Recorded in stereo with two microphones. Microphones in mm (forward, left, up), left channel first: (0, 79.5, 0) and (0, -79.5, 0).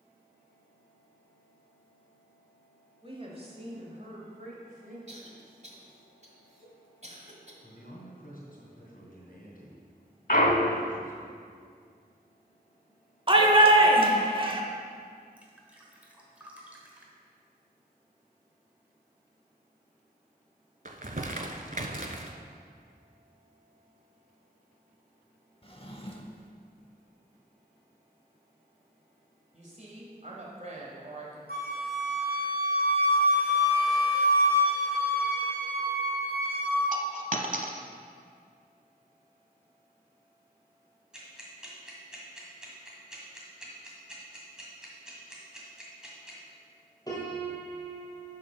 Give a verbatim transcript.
We have seen and heard great things. In the omnipresence of heterogeneity. Are you ready? You see, I'm a friend, or I could...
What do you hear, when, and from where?
3.0 s a woman speaking: 30° right (ahead or behind), 1.6 m; by 5.0 s 55° right (ahead or behind), 2 m
5.1 s a cough: 45° right (ahead or behind), 1.7 m
7.6 s a man speaking: 60° left (ahead or behind), 3 m
10.3 s a clunk: 60° left (ahead or behind), 0.8 m
13.3 s a shout: 30° right (ahead or behind), 0.9 m
15.4 s dripping: 10° right (ahead or behind), 1.2 m
20.9 s crumpling: 55° right (ahead or behind), 0.7 m
25.6 s a drawer: 35° left (ahead or behind), 0.7 m
29.5 s a woman speaking: 45° right (ahead or behind), 1.9 m
31.5 s a flute: 75° right (ahead or behind), 3 m
36.9 s a dropped coin: 55° right (ahead or behind), 0.7 m
41.1 s ticking: 5° right (ahead or behind), 1.9 m
47.1 s a piano: 20° left (ahead or behind), 2 m